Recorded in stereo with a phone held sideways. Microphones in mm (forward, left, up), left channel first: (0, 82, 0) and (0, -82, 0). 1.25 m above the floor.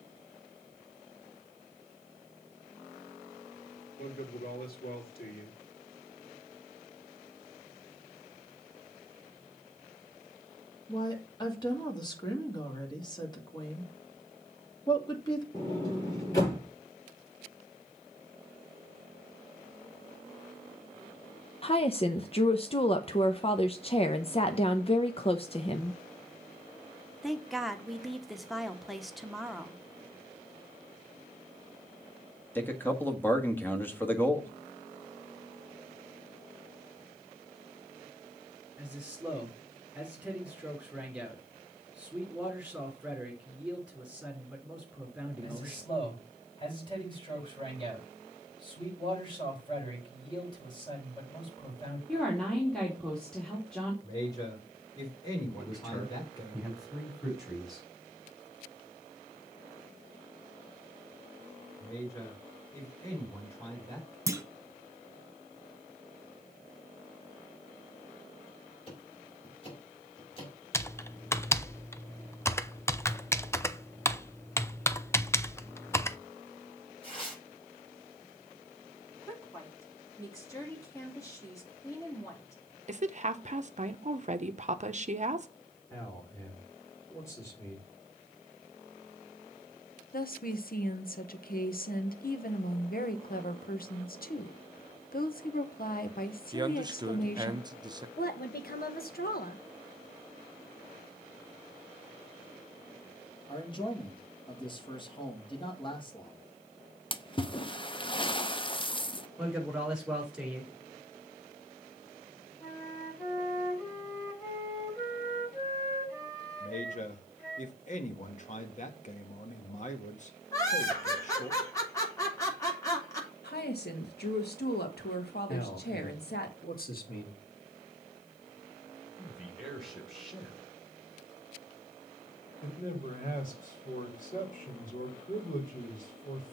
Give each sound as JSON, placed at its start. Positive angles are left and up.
{"t": 4.0, "sound": "a man speaking", "side_deg": 65, "distance_m": 2.0}
{"t": 10.9, "sound": "a woman speaking", "side_deg": 25, "distance_m": 2.5}
{"t": 15.5, "sound": "a sliding door", "side_deg": 20, "distance_m": 6.0}
{"t": 21.6, "sound": "a woman speaking", "side_deg": 35, "distance_m": 0.7}
{"t": 27.2, "sound": "a woman speaking", "side_deg": 0, "distance_m": 1.1}
{"t": 32.5, "sound": "a man speaking", "side_deg": 15, "distance_m": 1.5}
{"t": 38.8, "sound": "a man speaking", "side_deg": -5, "distance_m": 3.5}
{"t": 45.4, "sound": "a man speaking", "side_deg": 30, "distance_m": 6.0}
{"t": 52.1, "sound": "a woman speaking", "side_deg": 5, "distance_m": 2.0}
{"t": 54.0, "sound": "a man speaking", "side_deg": 25, "distance_m": 4.5}
{"t": 55.6, "sound": "a man speaking", "side_deg": 0, "distance_m": 3.5}
{"t": 61.8, "sound": "a man speaking", "side_deg": 25, "distance_m": 5.5}
{"t": 64.3, "sound": "a clunk", "side_deg": -20, "distance_m": 0.8}
{"t": 68.9, "sound": "ticking", "side_deg": 35, "distance_m": 4.0}
{"t": 70.7, "sound": "typing on a keyboard", "side_deg": 15, "distance_m": 0.5}
{"t": 77.0, "sound": "tearing paper", "side_deg": 35, "distance_m": 3.5}
{"t": 79.2, "sound": "a woman speaking", "side_deg": 20, "distance_m": 3.0}
{"t": 82.9, "sound": "a woman speaking", "side_deg": -45, "distance_m": 0.8}
{"t": 85.9, "sound": "a man speaking", "side_deg": 20, "distance_m": 4.0}
{"t": 90.1, "sound": "a woman speaking", "side_deg": 65, "distance_m": 1.0}
{"t": 96.5, "sound": "a man speaking", "side_deg": -25, "distance_m": 0.7}
{"t": 98.2, "sound": "a woman speaking", "side_deg": 65, "distance_m": 1.4}
{"t": 103.5, "sound": "a man speaking", "side_deg": 30, "distance_m": 2.0}
{"t": 107.1, "sound": "a splash", "side_deg": 30, "distance_m": 0.6}
{"t": 109.4, "sound": "a man speaking", "side_deg": -5, "distance_m": 4.0}
{"t": 112.6, "sound": "a flute", "side_deg": 10, "distance_m": 4.5}
{"t": 116.6, "sound": "a man speaking", "side_deg": 50, "distance_m": 1.5}
{"t": 120.5, "sound": "laughter", "side_deg": 20, "distance_m": 3.0}
{"t": 123.4, "sound": "a woman speaking", "side_deg": 80, "distance_m": 1.9}
{"t": 125.5, "sound": "a man speaking", "side_deg": 65, "distance_m": 1.8}
{"t": 129.2, "sound": "a man speaking", "side_deg": 0, "distance_m": 2.5}
{"t": 132.6, "sound": "a man speaking", "side_deg": 55, "distance_m": 3.0}